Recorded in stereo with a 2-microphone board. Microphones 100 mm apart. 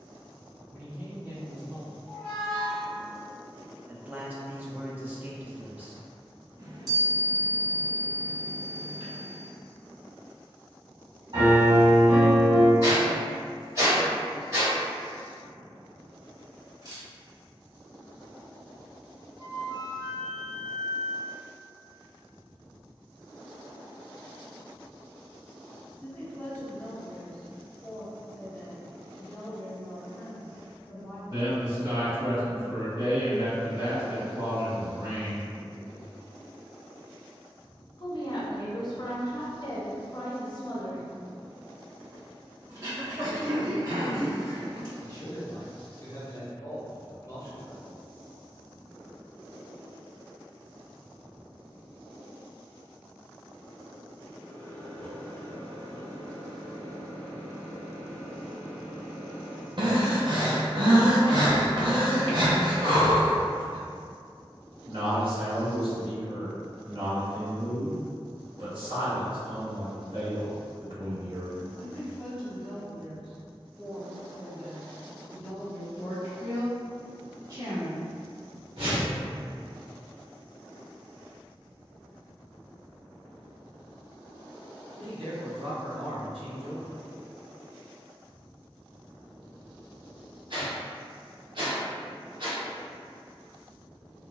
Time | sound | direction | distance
0.7 | a man speaking | 15° right (ahead or behind) | 1.4 m
2.0 | a squeak | 10° left (ahead or behind) | 1.6 m
3.9 | a man speaking | 15° right (ahead or behind) | 0.6 m
6.6 | a chime | 40° right (ahead or behind) | 0.9 m
11.3 | a piano | 50° right (ahead or behind) | 1.5 m
12.8 | a whoosh | 35° right (ahead or behind) | 1.9 m
16.8 | a camera shutter | 40° right (ahead or behind) | 1.8 m
19.4 | a flute | 50° right (ahead or behind) | 1.5 m
26.0 | a woman speaking | 15° left (ahead or behind) | 1.3 m
31.3 | a man speaking | 45° right (ahead or behind) | 1.5 m
38.0 | a woman speaking | 45° left (ahead or behind) | 0.5 m
42.7 | throat clearing | 40° right (ahead or behind) | 1.5 m
45.0 | a man speaking | 35° left (ahead or behind) | 0.8 m
54.3 | a microwave | 20° left (ahead or behind) | 0.5 m
59.8 | breathing | 50° right (ahead or behind) | 0.6 m
64.8 | a man speaking | 55° right (ahead or behind) | 1.4 m
71.8 | a woman speaking | 5° right (ahead or behind) | 0.7 m
76.0 | a woman speaking | 40° right (ahead or behind) | 1.7 m
78.8 | a whoosh | 70° right (ahead or behind) | 1.0 m
85.0 | a man speaking | 60° right (ahead or behind) | 1.0 m
90.5 | a whoosh | 55° right (ahead or behind) | 0.8 m